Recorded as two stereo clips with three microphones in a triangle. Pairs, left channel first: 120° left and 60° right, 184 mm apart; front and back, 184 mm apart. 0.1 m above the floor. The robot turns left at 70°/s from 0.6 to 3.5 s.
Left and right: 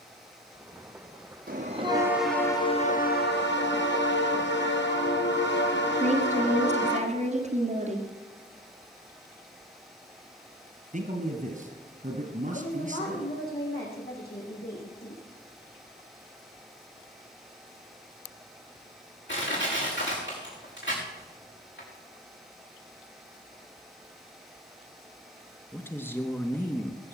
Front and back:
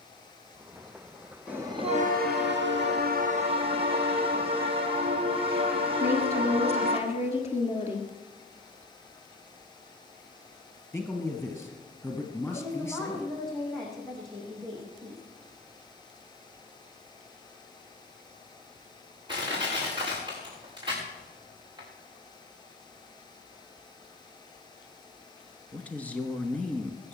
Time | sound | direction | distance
1.5 | a bell | 95° right | 1.8 m
6.0 | a woman speaking | 35° right | 2 m
10.9 | a man speaking | 70° right | 2.5 m
12.5 | a woman speaking | 90° left | 5.5 m
19.3 | crushing | 115° left | 6.5 m
25.7 | a woman speaking | 65° left | 1.2 m